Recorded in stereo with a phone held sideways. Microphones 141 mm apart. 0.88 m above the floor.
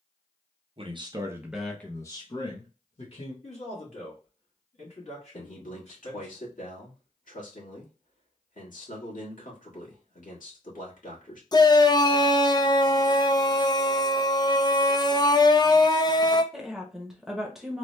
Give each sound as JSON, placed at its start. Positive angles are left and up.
{"t": 0.8, "sound": "a man speaking", "side_deg": -40, "distance_m": 0.7}
{"t": 3.4, "sound": "a man speaking", "side_deg": 50, "distance_m": 1.7}
{"t": 5.3, "sound": "a man speaking", "side_deg": 70, "distance_m": 1.5}
{"t": 11.5, "sound": "a shout", "side_deg": 30, "distance_m": 0.5}
{"t": 16.5, "sound": "a woman speaking", "side_deg": -5, "distance_m": 0.8}